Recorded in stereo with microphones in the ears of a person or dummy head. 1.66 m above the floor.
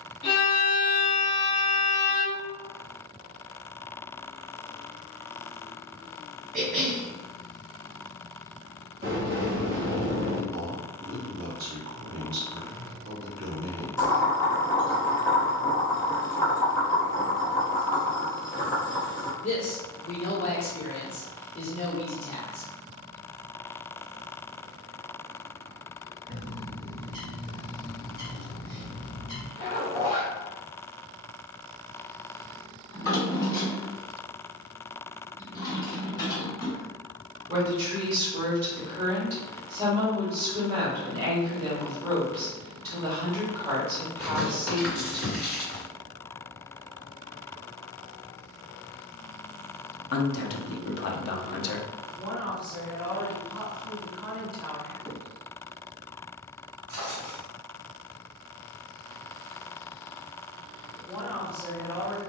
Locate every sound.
0.2 s a violin: 25° left (ahead or behind), 0.9 m
6.5 s a cough: 45° right (ahead or behind), 0.5 m
9.0 s a sliding door: 45° right (ahead or behind), 1.3 m
10.5 s a man speaking: 50° right (ahead or behind), 0.9 m
14.0 s boiling: 20° left (ahead or behind), 1.3 m
19.4 s a man speaking: 40° left (ahead or behind), 1.2 m
26.3 s a bird: 45° right (ahead or behind), 1.8 m
29.6 s a zipper: 45° left (ahead or behind), 1.7 m
32.9 s a drawer: 20° left (ahead or behind), 1.9 m
37.5 s a woman speaking: 20° right (ahead or behind), 1.1 m
44.2 s tearing paper: 5° left (ahead or behind), 1.9 m
50.1 s a man speaking: 60° left (ahead or behind), 0.6 m
52.1 s a woman speaking: centre (ahead or behind), 1.8 m
55.0 s a crack: 25° left (ahead or behind), 1.5 m
56.9 s a drawer: 50° right (ahead or behind), 1.4 m
61.0 s a woman speaking: 10° right (ahead or behind), 0.8 m